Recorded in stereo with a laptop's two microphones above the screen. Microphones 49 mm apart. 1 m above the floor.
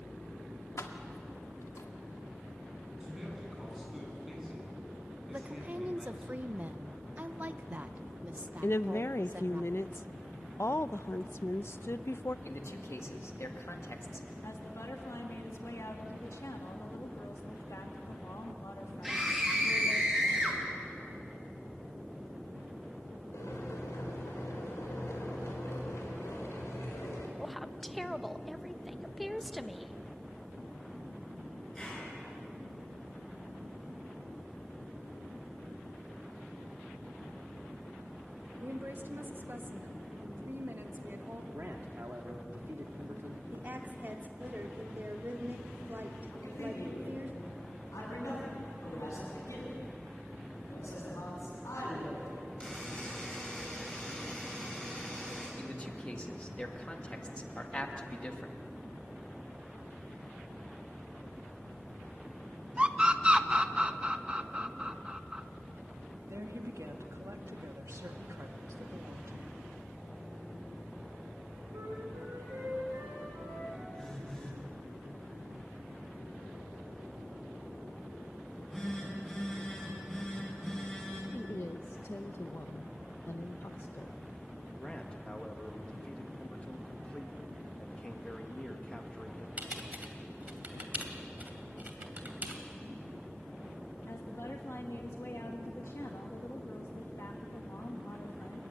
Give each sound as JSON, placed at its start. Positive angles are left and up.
{"t": 0.8, "sound": "keys jangling", "side_deg": 80, "distance_m": 1.8}
{"t": 3.0, "sound": "a man speaking", "side_deg": -5, "distance_m": 9.5}
{"t": 5.3, "sound": "a woman speaking", "side_deg": -35, "distance_m": 0.7}
{"t": 8.6, "sound": "a woman speaking", "side_deg": 55, "distance_m": 0.5}
{"t": 12.4, "sound": "a man speaking", "side_deg": 65, "distance_m": 1.8}
{"t": 14.4, "sound": "a woman speaking", "side_deg": 70, "distance_m": 2.0}
{"t": 19.0, "sound": "a scream", "side_deg": -10, "distance_m": 1.4}
{"t": 23.3, "sound": "boiling", "side_deg": 80, "distance_m": 4.5}
{"t": 27.4, "sound": "a woman speaking", "side_deg": 0, "distance_m": 1.1}
{"t": 31.8, "sound": "a clap", "side_deg": 15, "distance_m": 9.0}
{"t": 38.6, "sound": "a woman speaking", "side_deg": -45, "distance_m": 1.4}
{"t": 41.5, "sound": "a man speaking", "side_deg": -55, "distance_m": 1.9}
{"t": 43.5, "sound": "a woman speaking", "side_deg": -45, "distance_m": 2.5}
{"t": 46.3, "sound": "a man speaking", "side_deg": 90, "distance_m": 9.0}
{"t": 52.6, "sound": "a buzzer", "side_deg": 20, "distance_m": 5.0}
{"t": 55.6, "sound": "a man speaking", "side_deg": 25, "distance_m": 1.6}
{"t": 62.8, "sound": "a scream", "side_deg": -25, "distance_m": 1.3}
{"t": 66.3, "sound": "a woman speaking", "side_deg": -70, "distance_m": 1.9}
{"t": 71.7, "sound": "a flute", "side_deg": -70, "distance_m": 8.5}
{"t": 73.9, "sound": "a phone buzzing", "side_deg": 15, "distance_m": 2.5}
{"t": 78.4, "sound": "a phone buzzing", "side_deg": 10, "distance_m": 7.5}
{"t": 81.3, "sound": "a woman speaking", "side_deg": 55, "distance_m": 0.7}
{"t": 84.8, "sound": "a man speaking", "side_deg": 25, "distance_m": 1.6}
{"t": 89.6, "sound": "typing on a keyboard", "side_deg": -35, "distance_m": 2.5}
{"t": 94.1, "sound": "a woman speaking", "side_deg": 60, "distance_m": 1.6}